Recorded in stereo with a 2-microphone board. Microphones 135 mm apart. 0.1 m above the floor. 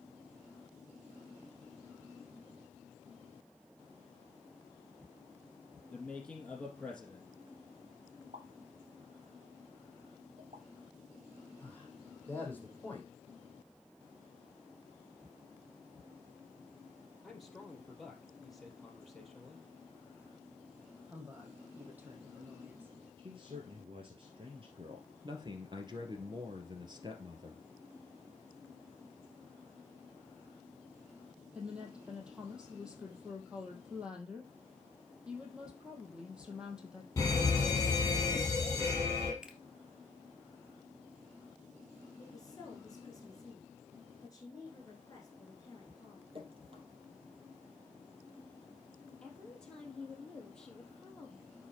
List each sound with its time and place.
5.9 s a man speaking: 10° left (ahead or behind), 3.5 m
8.3 s a pop: 70° right (ahead or behind), 1.6 m
11.6 s a man speaking: 15° left (ahead or behind), 6 m
17.2 s a man speaking: centre (ahead or behind), 3 m
21.1 s a woman speaking: 15° right (ahead or behind), 3.5 m
23.2 s a man speaking: 40° right (ahead or behind), 1.8 m
25.2 s a man speaking: 35° right (ahead or behind), 2.5 m
31.6 s a woman speaking: 5° right (ahead or behind), 3.5 m
37.2 s a fire alarm: 25° left (ahead or behind), 5 m
39.4 s a finger snap: 5° right (ahead or behind), 2 m
42.2 s a woman speaking: 25° left (ahead or behind), 5 m
46.4 s dripping: 40° right (ahead or behind), 2.5 m
49.2 s a woman speaking: 5° left (ahead or behind), 3.5 m